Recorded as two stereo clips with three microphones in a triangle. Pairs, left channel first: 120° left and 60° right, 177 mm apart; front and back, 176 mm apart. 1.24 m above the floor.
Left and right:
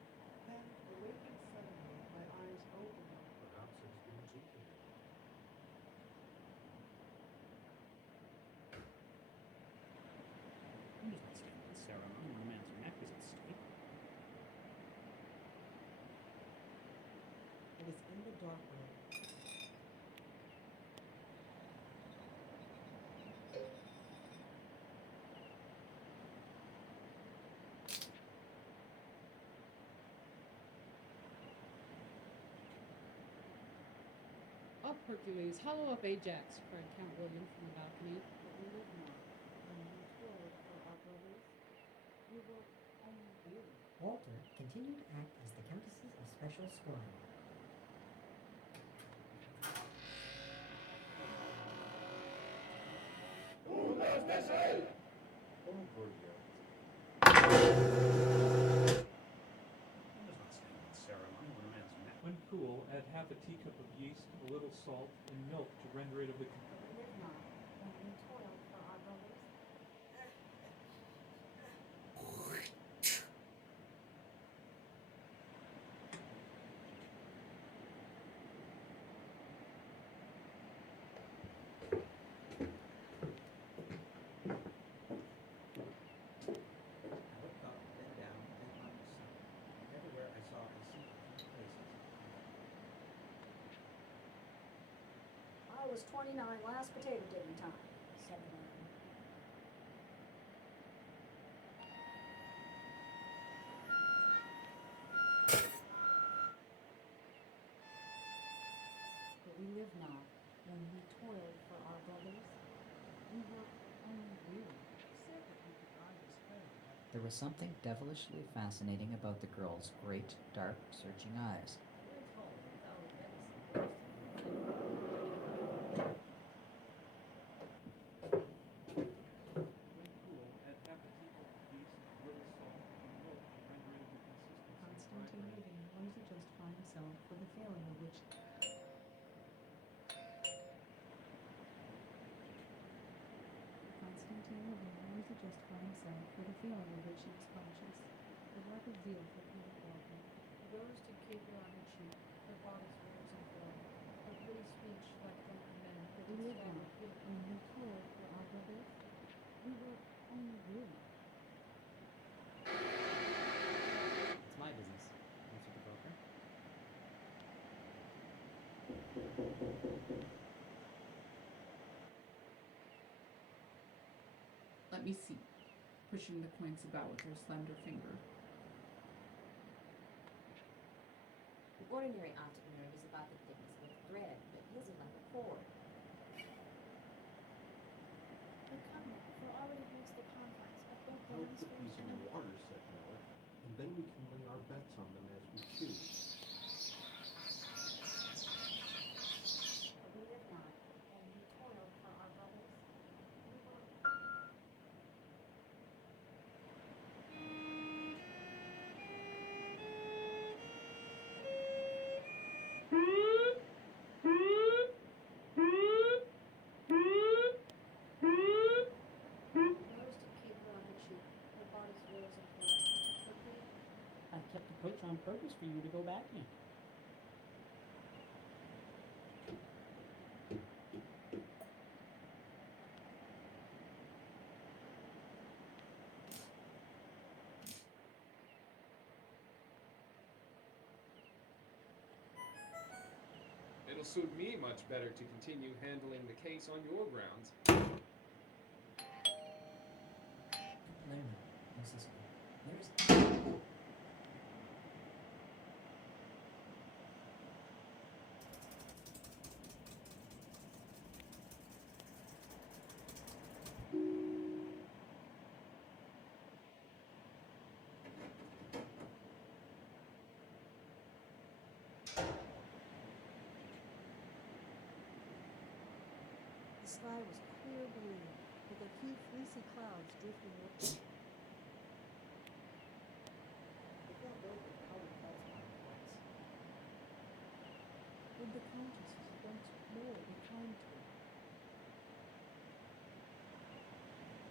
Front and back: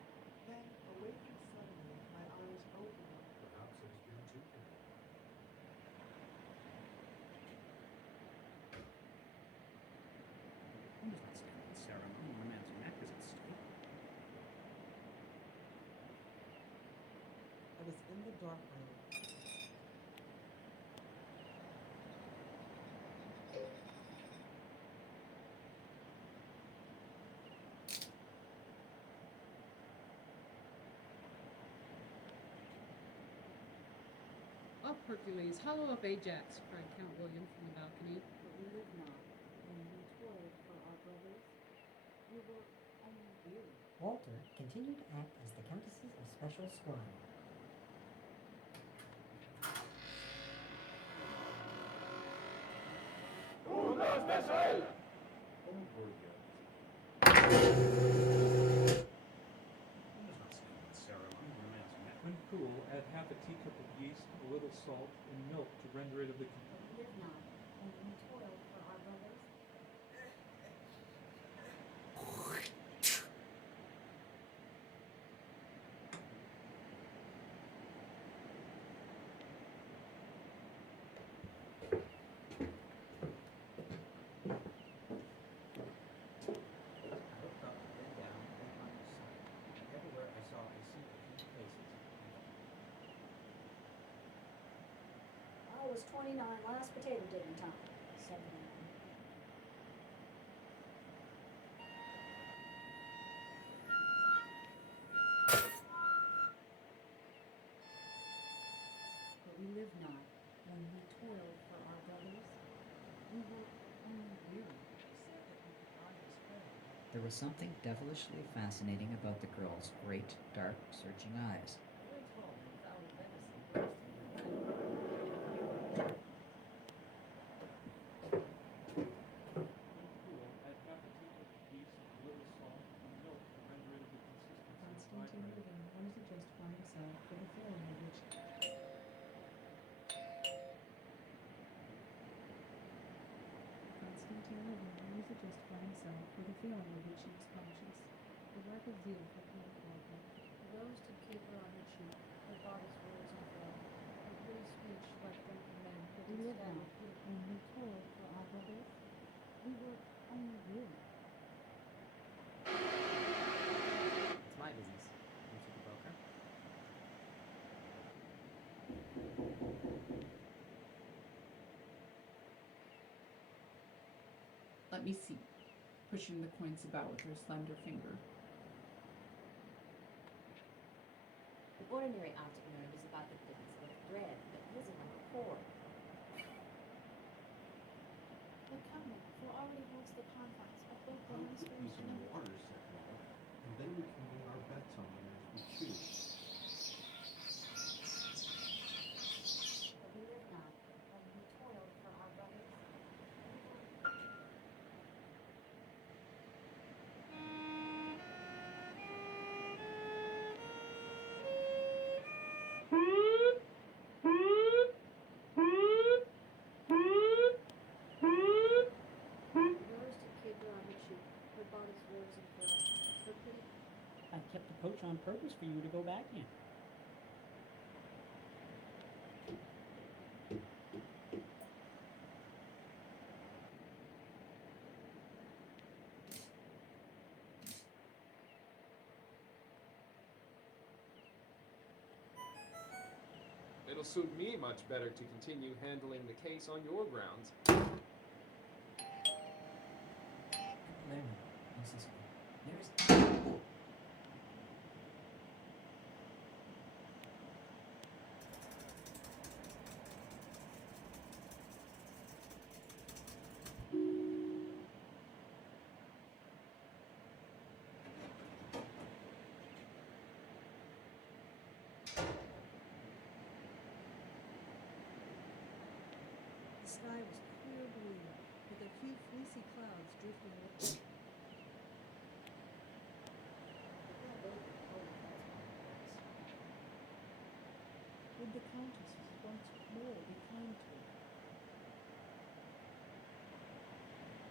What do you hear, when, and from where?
0.4 s a woman speaking: straight ahead, 3 m
3.4 s a man speaking: 20° left, 3 m
8.7 s a thud: 20° left, 2.0 m
11.0 s a man speaking: 15° right, 0.7 m
17.8 s a woman speaking: 75° left, 0.9 m
19.1 s a dropped coin: 20° left, 1.3 m
23.5 s a cowbell: 25° left, 2.0 m
27.9 s a crack: 25° left, 1.4 m
34.8 s a woman speaking: 15° right, 0.7 m
38.4 s a woman speaking: 5° right, 2 m
44.0 s a man speaking: 60° right, 1.6 m
48.7 s a squeak: 25° right, 2.0 m
53.6 s a shout: 80° right, 0.7 m
55.6 s a man speaking: 10° left, 3 m
57.2 s a drill: 25° left, 0.8 m
60.2 s a man speaking: 35° left, 2.5 m
62.2 s a man speaking: 10° right, 1.1 m
66.7 s a woman speaking: 45° left, 2 m
70.1 s crying: 10° left, 3.5 m
72.2 s throat clearing: 90° right, 0.7 m
76.1 s chopping: 20° right, 2.0 m
81.2 s footsteps: 140° right, 1.3 m; by 87.2 s 35° left, 3 m
87.3 s a man speaking: 60° right, 1.3 m
91.4 s cutlery clinking: 45° right, 1.7 m
95.7 s a woman speaking: 50° left, 1.2 m
101.8 s a flute: 55° right, 1.4 m
105.5 s a gunshot: 80° left, 0.8 m
107.8 s a violin: 45° left, 0.7 m
109.5 s a woman speaking: straight ahead, 1.3 m
115.0 s a woman speaking: 60° left, 1.9 m
117.1 s a man speaking: straight ahead, 1.0 m
122.0 s a man speaking: 5° left, 3 m
123.7 s a sliding door: 40° left, 3 m
127.6 s footsteps: 10° left, 3 m; by 129.7 s 35° left, 2.5 m
129.9 s a man speaking: 50° right, 1.0 m
134.7 s a woman speaking: 30° left, 1.3 m
138.3 s a doorbell: 125° right, 0.8 m
143.9 s a woman speaking: straight ahead, 1.3 m
150.6 s a woman speaking: 65° left, 1.2 m
156.2 s a woman speaking: 45° right, 0.5 m
162.7 s boiling: 45° right, 2 m
164.4 s a man speaking: 75° left, 0.5 m
168.9 s knocking: 10° left, 2 m
174.9 s a woman speaking: 55° right, 1.9 m
177.2 s a finger snap: 30° left, 0.6 m
181.8 s a woman speaking: 55° right, 1.5 m
186.3 s a guitar: 100° right, 0.6 m
188.7 s a woman speaking: 55° right, 1.3 m
191.3 s a man speaking: 60° left, 2.5 m
195.6 s a bird: 40° left, 1.0 m
200.0 s a woman speaking: 10° left, 3.5 m
204.0 s a piano: 50° left, 2.5 m
207.3 s a violin: 100° right, 0.9 m
212.9 s an alarm: 55° right, 2 m
219.8 s a woman speaking: 60° left, 2.5 m
222.6 s a bell: 25° left, 2 m
224.3 s a man speaking: 120° right, 0.8 m
229.5 s running footsteps: 45° right, 2.5 m; by 231.5 s 25° right, 1.8 m
231.6 s a clink: 10° left, 1.7 m
236.3 s dripping: 10° right, 1.2 m
242.3 s a ringtone: 25° left, 2 m
243.9 s a man speaking: 65° right, 1.0 m
247.7 s a door slam: 65° left, 0.6 m
249.0 s a doorbell: 25° left, 0.5 m
250.8 s a man speaking: 5° left, 3 m
253.0 s a door slam: 25° right, 0.9 m
258.4 s typing on a keyboard: straight ahead, 3 m
263.9 s a ringtone: 15° right, 0.9 m
268.0 s a rattle: 25° right, 1.9 m
272.1 s a door slam: 10° left, 3.5 m
276.8 s a woman speaking: 10° left, 0.6 m
280.8 s a whoosh: 5° right, 1.4 m
284.1 s a man speaking: 20° left, 3 m
288.4 s a woman speaking: 40° right, 0.8 m